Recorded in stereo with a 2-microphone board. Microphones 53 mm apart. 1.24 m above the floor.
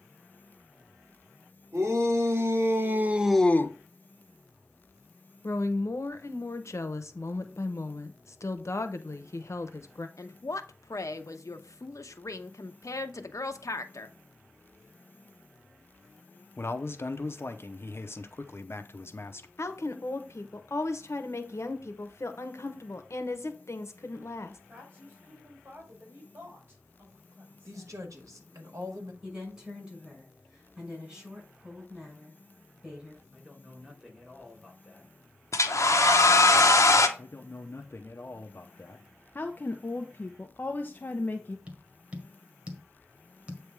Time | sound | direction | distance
1.7 | a shout | 60° right (ahead or behind) | 2.5 m
5.4 | a woman speaking | 60° left (ahead or behind) | 0.9 m
10.2 | a woman speaking | 80° left | 0.8 m
16.6 | a man speaking | 50° left (ahead or behind) | 0.7 m
19.6 | a woman speaking | 60° left (ahead or behind) | 1.0 m
24.7 | a woman speaking | 40° right (ahead or behind) | 4.5 m
27.6 | a woman speaking | 85° right | 1.6 m
29.2 | a woman speaking | 15° right (ahead or behind) | 5.5 m
33.3 | a man speaking | 10° right (ahead or behind) | 3 m
35.5 | a hair dryer | 70° left (ahead or behind) | 0.8 m
37.2 | a man speaking | 50° left (ahead or behind) | 0.7 m
39.4 | a woman speaking | 40° left (ahead or behind) | 0.6 m
41.7 | tapping | 20° right (ahead or behind) | 1.5 m